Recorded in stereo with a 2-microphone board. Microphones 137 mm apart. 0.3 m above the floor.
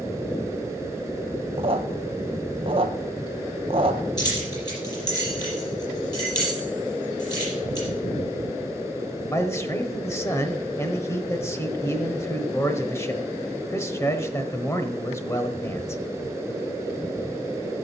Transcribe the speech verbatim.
By the strength of the sun, and the heat that seeped even through the boards of the ship, Chris judged that the morning was well advanced.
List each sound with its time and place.
1.6 s a squeak: 45° right (ahead or behind), 0.9 m
4.2 s keys jangling: 30° left (ahead or behind), 6.5 m
9.3 s a man speaking: 20° left (ahead or behind), 1.0 m